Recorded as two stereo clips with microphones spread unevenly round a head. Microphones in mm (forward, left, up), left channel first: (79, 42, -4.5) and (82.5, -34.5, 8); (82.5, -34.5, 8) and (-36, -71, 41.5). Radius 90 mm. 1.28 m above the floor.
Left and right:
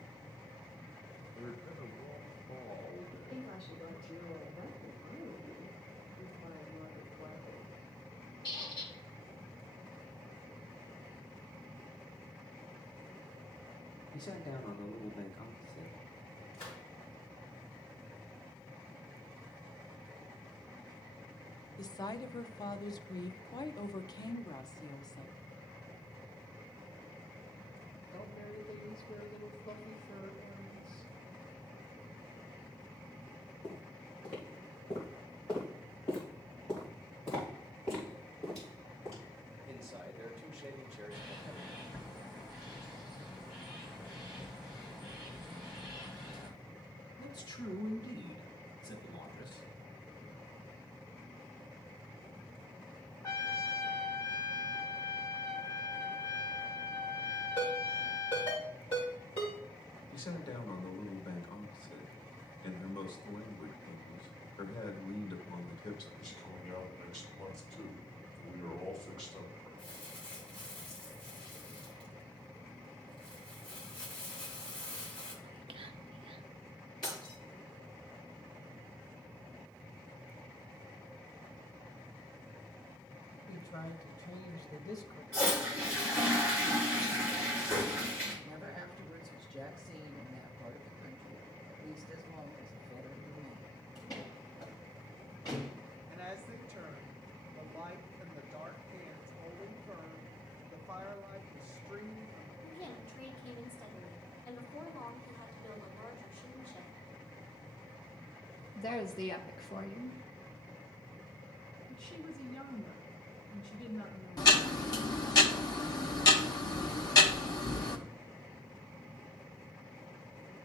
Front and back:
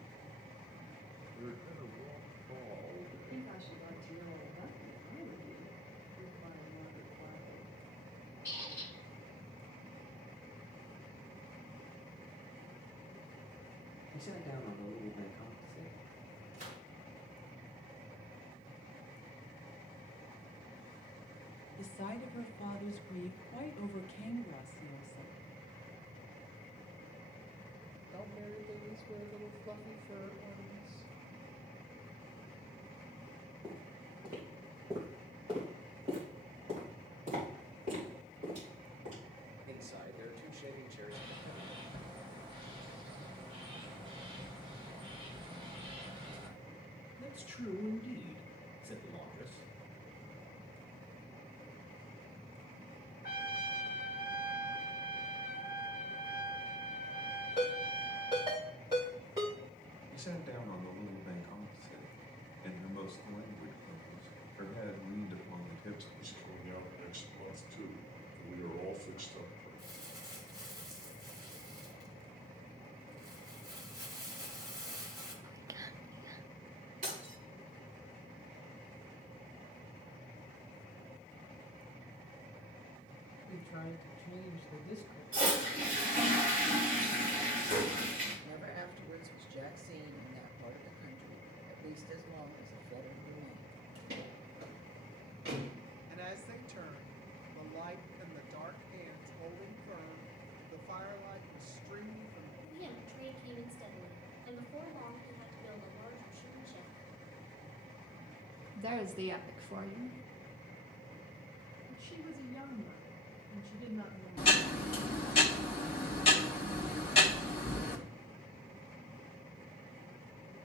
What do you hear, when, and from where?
1.4 s a man speaking: 125° left, 0.7 m
3.1 s a woman speaking: 150° left, 4 m
8.4 s a squeak: 105° left, 1.7 m
14.1 s a man speaking: 70° left, 1.0 m
16.5 s a gunshot: 160° left, 4.5 m
21.8 s a woman speaking: 55° left, 0.6 m
28.1 s a woman speaking: 135° left, 2.0 m
33.6 s footsteps: 110° left, 2.5 m; by 39.1 s 165° left, 5 m
39.7 s a man speaking: 175° left, 1.6 m
41.1 s a bird: 165° left, 1.7 m
47.2 s a man speaking: 70° left, 2 m
53.2 s a trumpet: 60° left, 1.3 m
57.6 s a ringtone: 130° left, 3 m
60.1 s a man speaking: 80° left, 1.8 m
66.2 s a man speaking: 155° left, 4 m
69.8 s crumpling: 130° left, 1.7 m
75.4 s whispering: 95° right, 0.5 m
77.0 s breaking glass: 155° left, 3 m
83.5 s a man speaking: 55° left, 1.3 m
85.3 s a toilet flushing: 170° left, 3.5 m
88.4 s a woman speaking: 170° left, 1.1 m
94.0 s a door slam: 165° left, 1.8 m
96.1 s a woman speaking: 165° right, 0.8 m
102.6 s a woman speaking: 130° left, 3 m
108.8 s a woman speaking: 135° left, 0.8 m
111.9 s a woman speaking: 130° left, 1.2 m
114.4 s ticking: 85° left, 1.1 m